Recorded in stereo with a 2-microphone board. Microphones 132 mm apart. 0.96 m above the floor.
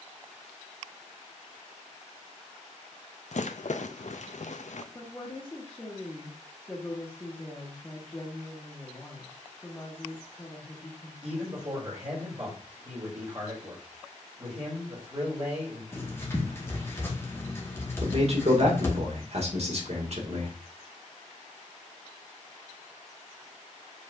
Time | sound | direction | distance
3.3 | a rattle | 65° left (ahead or behind) | 0.7 m
5.0 | a woman speaking | 20° left (ahead or behind) | 1.8 m
11.2 | a man speaking | 45° right (ahead or behind) | 3.5 m
15.9 | writing | 20° left (ahead or behind) | 2 m
18.0 | a man speaking | 55° right (ahead or behind) | 2.5 m